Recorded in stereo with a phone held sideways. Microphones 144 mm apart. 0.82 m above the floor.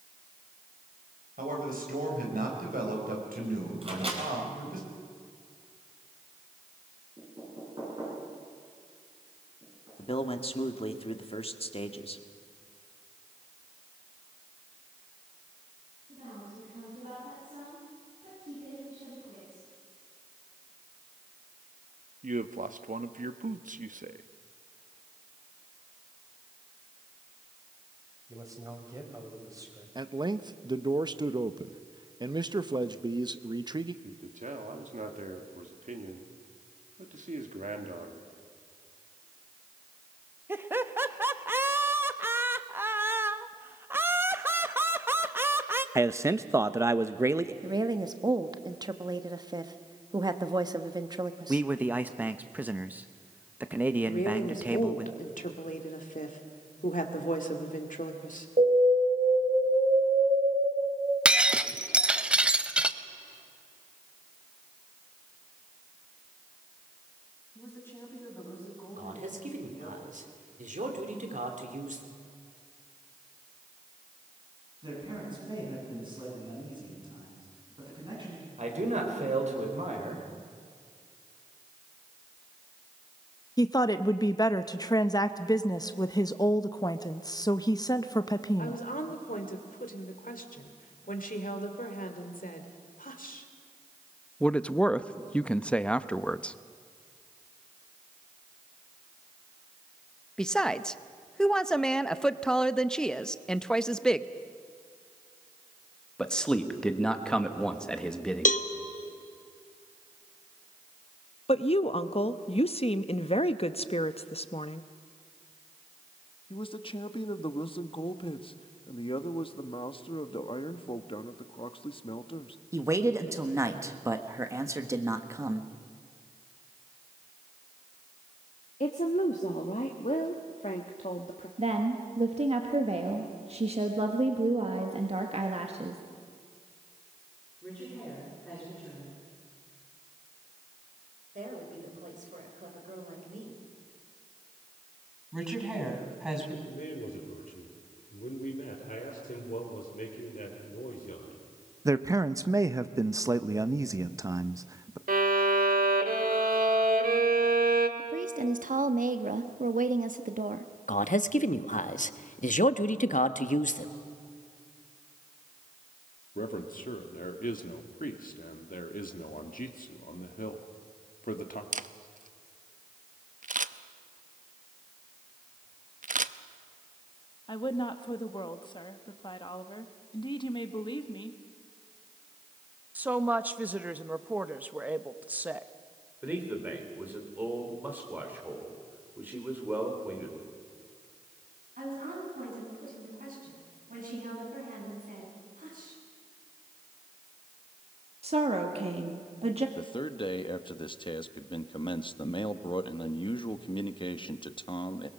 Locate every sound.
1.4 s a man speaking: 80° right, 5 m
3.8 s a microwave: 40° right (ahead or behind), 4.5 m
7.2 s knocking: 35° right (ahead or behind), 9.5 m
10.0 s a man speaking: 40° left (ahead or behind), 1.4 m
16.1 s a woman speaking: 60° right (ahead or behind), 9.5 m
22.2 s a man speaking: 65° right (ahead or behind), 0.9 m
28.3 s a man speaking: 25° right (ahead or behind), 4 m
29.9 s a man speaking: 30° right (ahead or behind), 0.7 m
34.0 s a man speaking: 60° right (ahead or behind), 1.8 m
40.5 s laughter: 15° right (ahead or behind), 0.9 m
46.0 s a man speaking: 20° right (ahead or behind), 0.5 m
47.6 s a woman speaking: 30° right (ahead or behind), 1.0 m
51.5 s a man speaking: 10° right (ahead or behind), 0.6 m
54.1 s a woman speaking: 65° left (ahead or behind), 2 m
58.6 s an alarm: 75° right (ahead or behind), 7 m
61.2 s breaking glass: 5° right (ahead or behind), 0.7 m
67.5 s a man speaking: 15° left (ahead or behind), 7 m
69.0 s a man speaking: 60° right (ahead or behind), 3 m
74.8 s a man speaking: 35° right (ahead or behind), 8.5 m
78.6 s a man speaking: 55° right (ahead or behind), 4 m
83.6 s a woman speaking: 25° left (ahead or behind), 0.6 m
88.6 s a woman speaking: 75° left (ahead or behind), 2 m
94.4 s a man speaking: 5° left (ahead or behind), 0.5 m
100.4 s a woman speaking: 5° left (ahead or behind), 0.6 m
106.2 s a man speaking: 5° left (ahead or behind), 1.3 m
108.5 s a cowbell: 65° left (ahead or behind), 1.1 m
111.5 s a woman speaking: 45° left (ahead or behind), 0.7 m
116.5 s a man speaking: 40° left (ahead or behind), 0.9 m
122.7 s a man speaking: 20° right (ahead or behind), 1.3 m
128.8 s a woman speaking: 55° left (ahead or behind), 1.2 m
131.6 s a woman speaking: 45° right (ahead or behind), 1.5 m
137.6 s a woman speaking: centre (ahead or behind), 10 m
141.3 s a woman speaking: 60° right (ahead or behind), 4.5 m
145.3 s a woman speaking: 5° right (ahead or behind), 4.5 m
146.6 s a man speaking: 70° left (ahead or behind), 2.5 m
151.8 s a man speaking: 25° right (ahead or behind), 0.6 m
155.1 s a violin: 80° right, 1.3 m
158.0 s a woman speaking: 65° right (ahead or behind), 1.0 m
160.9 s a man speaking: 60° left (ahead or behind), 0.8 m
166.3 s a man speaking: 75° left (ahead or behind), 1.3 m
171.7 s a camera shutter: 65° right (ahead or behind), 0.6 m
177.5 s a woman speaking: 35° left (ahead or behind), 1.2 m
182.9 s a woman speaking: 10° right (ahead or behind), 0.7 m
186.2 s a man speaking: 15° right (ahead or behind), 3.5 m
191.8 s a woman speaking: 70° right (ahead or behind), 7.5 m
198.2 s a woman speaking: 45° right (ahead or behind), 1.5 m
199.8 s a man speaking: 35° left (ahead or behind), 0.8 m